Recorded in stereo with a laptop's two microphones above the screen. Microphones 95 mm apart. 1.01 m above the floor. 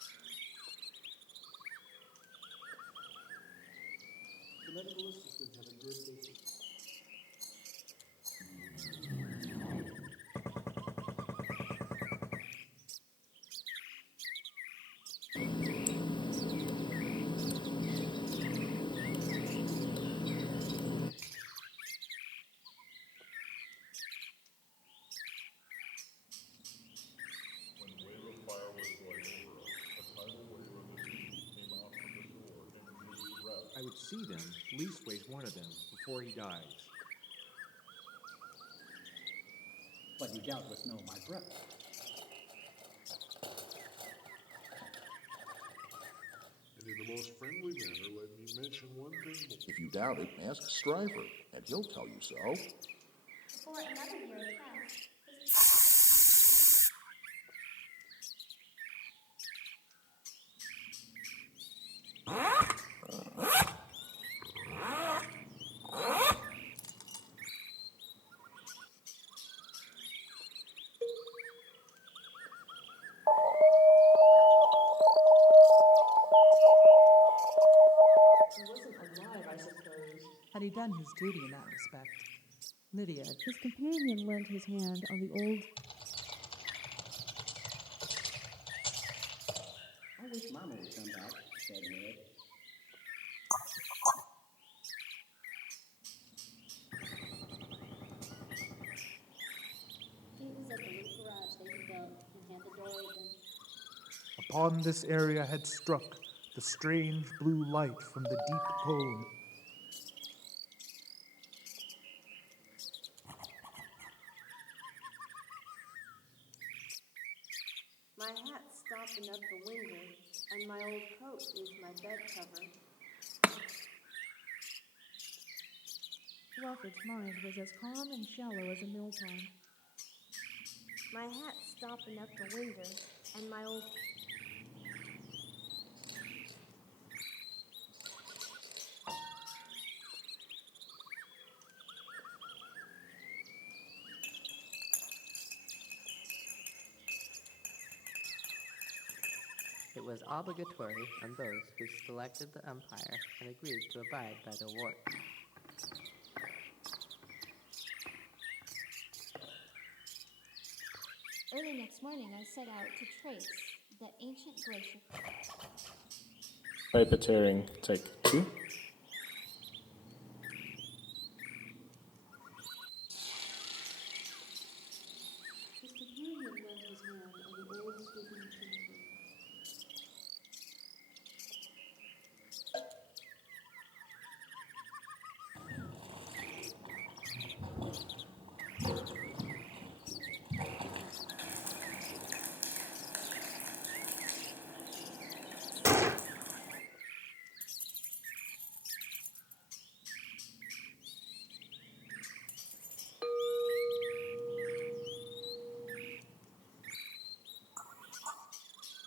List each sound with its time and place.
4.7 s a man speaking: 50° left (ahead or behind), 2 m; by 6.3 s 75° left (ahead or behind), 3.5 m
6.5 s a rattle: 35° right (ahead or behind), 7.5 m
8.4 s tape being pulled: 15° left (ahead or behind), 3 m
10.3 s a gunshot: 30° left (ahead or behind), 0.8 m
15.3 s a running tap: 55° left (ahead or behind), 0.7 m
21.2 s a finger snap: 25° right (ahead or behind), 7 m
27.8 s a man speaking: 80° left, 5 m
33.8 s a man speaking: 5° left (ahead or behind), 0.8 m
40.2 s a man speaking: 5° left (ahead or behind), 1.3 m
41.5 s a drawer: 60° right (ahead or behind), 2 m
46.8 s a man speaking: 5° right (ahead or behind), 3 m
49.7 s a man speaking: 60° right (ahead or behind), 0.9 m
53.5 s a woman speaking: centre (ahead or behind), 5.5 m
55.5 s a hiss: 30° right (ahead or behind), 0.6 m
62.3 s a zipper: 20° right (ahead or behind), 0.9 m
66.8 s a clink: 45° left (ahead or behind), 1.4 m
71.0 s a cowbell: 25° right (ahead or behind), 4 m
73.3 s an alarm: 60° right (ahead or behind), 0.5 m
78.6 s a woman speaking: 65° left (ahead or behind), 4 m
80.5 s a woman speaking: 35° left (ahead or behind), 0.9 m
83.5 s a woman speaking: 25° right (ahead or behind), 0.5 m
85.8 s typing on a keyboard: 65° left (ahead or behind), 4.5 m
90.2 s a man speaking: 20° left (ahead or behind), 2 m
93.5 s knocking: 40° left (ahead or behind), 0.5 m
96.9 s a gunshot: 45° left (ahead or behind), 5.5 m
100.4 s a woman speaking: 85° right, 2.5 m
104.4 s a man speaking: 30° right (ahead or behind), 0.6 m
108.2 s a ringtone: 20° right (ahead or behind), 0.8 m
113.2 s a zipper: 25° right (ahead or behind), 3 m
118.2 s a woman speaking: 30° right (ahead or behind), 3 m
123.4 s chopping: 15° right (ahead or behind), 0.5 m
126.6 s a woman speaking: 20° left (ahead or behind), 1.0 m
131.1 s a woman speaking: 25° left (ahead or behind), 1.1 m
132.9 s a camera shutter: 50° right (ahead or behind), 7.5 m
139.1 s a piano: 20° right (ahead or behind), 0.8 m
144.2 s cutlery clinking: 20° right (ahead or behind), 4 m
149.9 s a man speaking: 5° right (ahead or behind), 0.6 m
155.1 s typing on a keyboard: 35° right (ahead or behind), 3 m
161.5 s a woman speaking: 70° right (ahead or behind), 1.5 m
165.1 s a zipper: 10° right (ahead or behind), 2.5 m
166.9 s tearing paper: 60° left (ahead or behind), 0.6 m
168.2 s a snare drum: 55° left (ahead or behind), 1.7 m
173.1 s frying: 85° right, 7.5 m
175.8 s a woman speaking: 40° right (ahead or behind), 3 m
182.7 s a cowbell: 65° left (ahead or behind), 1.7 m
185.6 s boiling: 70° right (ahead or behind), 5 m
191.3 s dripping: 20° right (ahead or behind), 1.9 m
195.8 s a gunshot: 30° right (ahead or behind), 0.7 m
197.6 s keys jangling: 60° right (ahead or behind), 0.9 m
203.2 s a clink: 15° right (ahead or behind), 1.2 m
207.8 s knocking: 40° right (ahead or behind), 2 m